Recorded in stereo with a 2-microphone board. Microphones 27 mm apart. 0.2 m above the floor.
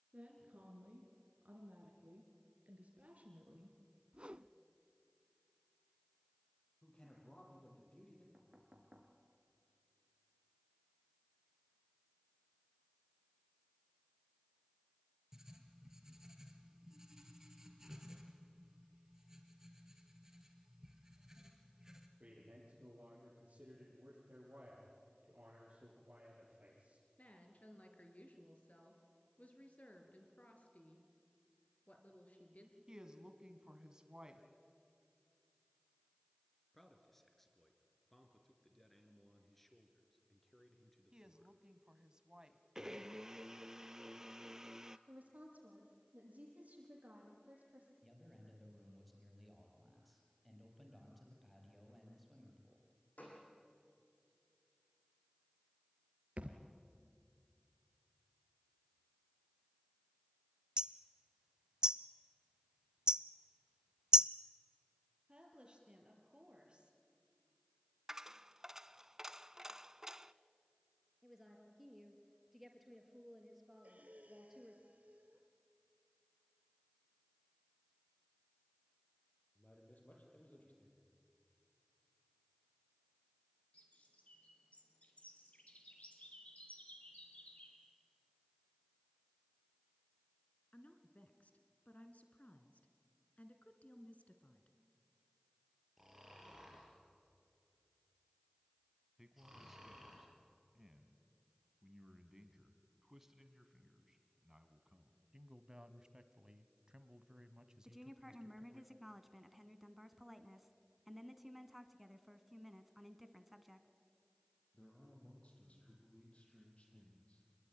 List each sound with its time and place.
0.1 s a woman speaking: 60° right (ahead or behind), 3.5 m
4.1 s a whoosh: 45° right (ahead or behind), 0.6 m
6.8 s a man speaking: 40° left (ahead or behind), 7.5 m
8.3 s knocking: 35° right (ahead or behind), 2.5 m
15.3 s writing: 15° right (ahead or behind), 3 m
22.2 s a man speaking: 50° right (ahead or behind), 6.5 m
27.2 s a woman speaking: 65° left (ahead or behind), 4 m
32.9 s a woman speaking: 30° right (ahead or behind), 1.9 m
36.7 s a man speaking: 10° left (ahead or behind), 3 m
41.1 s a woman speaking: 30° right (ahead or behind), 1.5 m
42.8 s a blender: 20° right (ahead or behind), 0.8 m
45.1 s a woman speaking: 70° right (ahead or behind), 7.5 m
48.0 s a man speaking: centre (ahead or behind), 5 m
53.2 s a gunshot: 75° left (ahead or behind), 5.5 m
56.4 s a thud: 60° right (ahead or behind), 1.9 m
60.8 s hammering: 35° right (ahead or behind), 0.7 m
65.3 s a woman speaking: 40° right (ahead or behind), 5 m
68.1 s a dropped coin: 20° right (ahead or behind), 0.5 m
71.2 s a woman speaking: centre (ahead or behind), 4 m
73.8 s breathing: 70° right (ahead or behind), 2 m
79.5 s a man speaking: 80° left, 6.5 m
83.7 s a bird: 55° left (ahead or behind), 3 m
90.7 s a woman speaking: 60° left (ahead or behind), 2.0 m
96.0 s snoring: 10° right (ahead or behind), 5.5 m
99.2 s a man speaking: 15° right (ahead or behind), 2 m
105.3 s a man speaking: 30° right (ahead or behind), 1.3 m
107.8 s a woman speaking: 5° right (ahead or behind), 1.5 m
114.7 s a man speaking: 50° left (ahead or behind), 6.5 m